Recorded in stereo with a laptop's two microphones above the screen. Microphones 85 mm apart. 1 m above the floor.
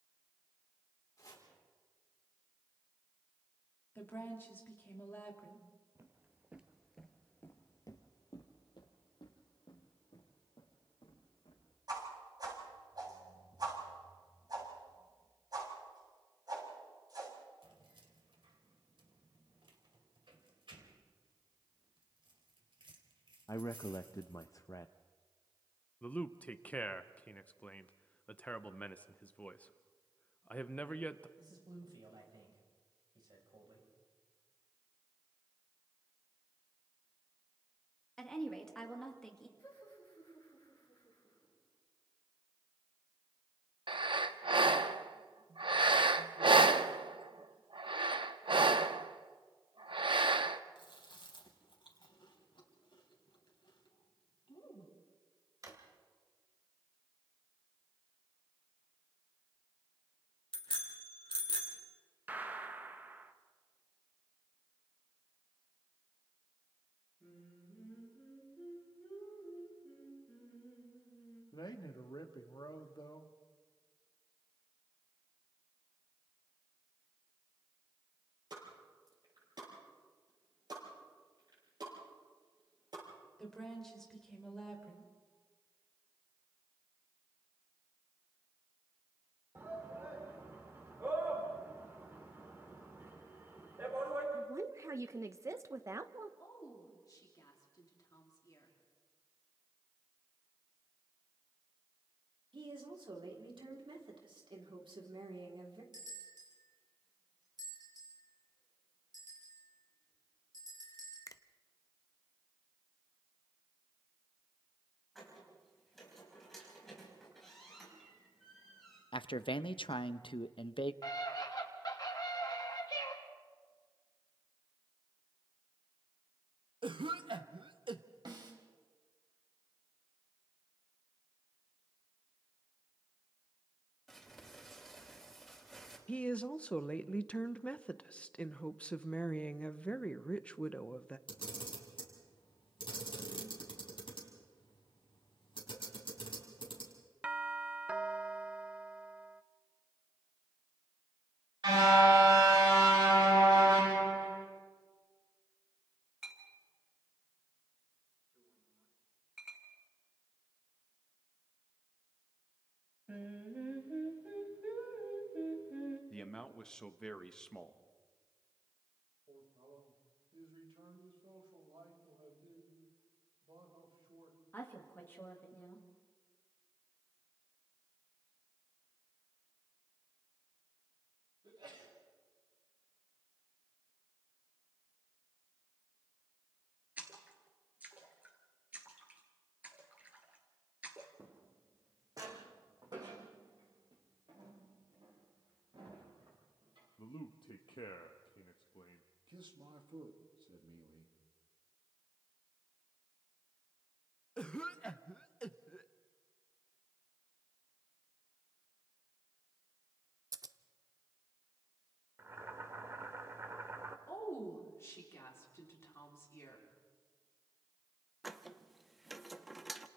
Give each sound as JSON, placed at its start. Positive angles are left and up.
{"t": 1.2, "sound": "chopping", "side_deg": 45, "distance_m": 3.5}
{"t": 4.0, "sound": "a woman speaking", "side_deg": 25, "distance_m": 2.0}
{"t": 6.0, "sound": "footsteps", "side_deg": -35, "distance_m": 1.4}
{"t": 11.9, "sound": "a whoosh", "side_deg": -50, "distance_m": 7.0}
{"t": 17.6, "sound": "keys jangling", "side_deg": -70, "distance_m": 2.5}
{"t": 23.5, "sound": "a man speaking", "side_deg": 40, "distance_m": 0.5}
{"t": 26.0, "sound": "a man speaking", "side_deg": 15, "distance_m": 0.6}
{"t": 31.4, "sound": "a man speaking", "side_deg": -60, "distance_m": 4.5}
{"t": 38.2, "sound": "a woman speaking", "side_deg": 5, "distance_m": 1.9}
{"t": 39.6, "sound": "laughter", "side_deg": 30, "distance_m": 7.5}
{"t": 43.9, "sound": "breathing", "side_deg": -70, "distance_m": 0.7}
{"t": 50.8, "sound": "chewing", "side_deg": 70, "distance_m": 3.0}
{"t": 55.6, "sound": "a drawer", "side_deg": -40, "distance_m": 1.9}
{"t": 60.5, "sound": "a bicycle bell", "side_deg": 85, "distance_m": 2.5}
{"t": 62.3, "sound": "a gunshot", "side_deg": -20, "distance_m": 0.9}
{"t": 67.2, "sound": "singing", "side_deg": -5, "distance_m": 8.0}
{"t": 71.5, "sound": "a man speaking", "side_deg": 55, "distance_m": 1.5}
{"t": 78.5, "sound": "a pop", "side_deg": -55, "distance_m": 9.0}
{"t": 83.4, "sound": "a woman speaking", "side_deg": 5, "distance_m": 3.0}
{"t": 89.5, "sound": "a shout", "side_deg": -30, "distance_m": 2.5}
{"t": 94.3, "sound": "a woman speaking", "side_deg": -35, "distance_m": 1.0}
{"t": 96.4, "sound": "a woman speaking", "side_deg": 45, "distance_m": 2.5}
{"t": 102.5, "sound": "a woman speaking", "side_deg": -75, "distance_m": 3.0}
{"t": 105.9, "sound": "a bell", "side_deg": -55, "distance_m": 8.0}
{"t": 111.3, "sound": "a finger snap", "side_deg": 45, "distance_m": 0.5}
{"t": 115.2, "sound": "a squeak", "side_deg": 5, "distance_m": 5.0}
{"t": 119.1, "sound": "a man speaking", "side_deg": 75, "distance_m": 0.6}
{"t": 121.0, "sound": "a scream", "side_deg": 50, "distance_m": 1.8}
{"t": 126.8, "sound": "a cough", "side_deg": -75, "distance_m": 1.0}
{"t": 128.2, "sound": "a snare drum", "side_deg": -55, "distance_m": 3.5}
{"t": 134.1, "sound": "crumpling", "side_deg": 0, "distance_m": 4.5}
{"t": 136.1, "sound": "a woman speaking", "side_deg": 15, "distance_m": 0.7}
{"t": 141.3, "sound": "a camera shutter", "side_deg": 75, "distance_m": 3.0}
{"t": 147.2, "sound": "a doorbell", "side_deg": -15, "distance_m": 0.6}
{"t": 151.6, "sound": "a car horn", "side_deg": -60, "distance_m": 8.0}
{"t": 156.2, "sound": "a clink", "side_deg": -10, "distance_m": 6.0}
{"t": 163.1, "sound": "singing", "side_deg": -15, "distance_m": 1.7}
{"t": 166.1, "sound": "a man speaking", "side_deg": 10, "distance_m": 1.2}
{"t": 169.3, "sound": "a man speaking", "side_deg": -85, "distance_m": 4.5}
{"t": 174.5, "sound": "a woman speaking", "side_deg": 25, "distance_m": 1.9}
{"t": 181.4, "sound": "a sneeze", "side_deg": -60, "distance_m": 6.5}
{"t": 187.0, "sound": "a splash", "side_deg": -15, "distance_m": 3.0}
{"t": 191.2, "sound": "footsteps", "side_deg": -20, "distance_m": 2.5}
{"t": 197.0, "sound": "a man speaking", "side_deg": 65, "distance_m": 0.8}
{"t": 199.3, "sound": "a man speaking", "side_deg": -65, "distance_m": 1.9}
{"t": 204.4, "sound": "a cough", "side_deg": 10, "distance_m": 0.7}
{"t": 210.3, "sound": "scissors", "side_deg": -45, "distance_m": 0.7}
{"t": 212.2, "sound": "boiling", "side_deg": -30, "distance_m": 1.7}
{"t": 214.1, "sound": "a woman speaking", "side_deg": 30, "distance_m": 3.0}
{"t": 218.2, "sound": "a squeak", "side_deg": 0, "distance_m": 0.6}